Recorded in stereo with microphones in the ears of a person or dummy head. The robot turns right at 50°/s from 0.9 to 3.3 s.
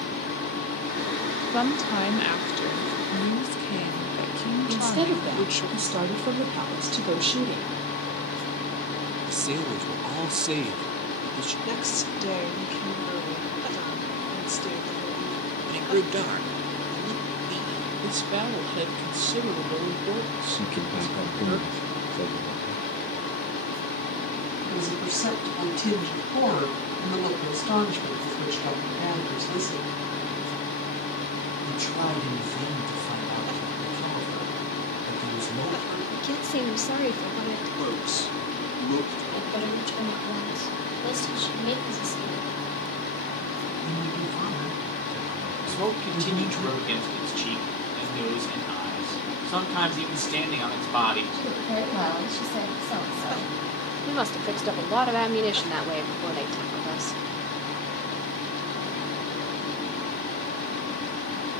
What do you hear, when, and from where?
1.5 s a woman speaking: 5° left, 0.8 m; by 5.7 s 90° left, 0.8 m
4.7 s a woman speaking: 25° right (ahead or behind), 1.6 m
9.3 s a man speaking: 10° right (ahead or behind), 0.6 m
11.7 s a woman speaking: 35° left (ahead or behind), 1.8 m
15.7 s a man speaking: 40° right (ahead or behind), 0.8 m
18.0 s a woman speaking: 35° right (ahead or behind), 1.1 m
20.6 s a man speaking: 40° left (ahead or behind), 1.0 m
24.7 s a woman speaking: 45° left (ahead or behind), 8.5 m
31.6 s a man speaking: 55° left (ahead or behind), 6.5 m
36.1 s a woman speaking: 45° left (ahead or behind), 1.5 m
37.8 s a man speaking: 65° left (ahead or behind), 2.5 m
39.3 s a woman speaking: 75° left (ahead or behind), 5 m
43.8 s a man speaking: 45° left (ahead or behind), 8.5 m
45.7 s a man speaking: 10° left (ahead or behind), 3 m
51.3 s a woman speaking: 25° left (ahead or behind), 7.5 m
54.1 s a woman speaking: centre (ahead or behind), 1.3 m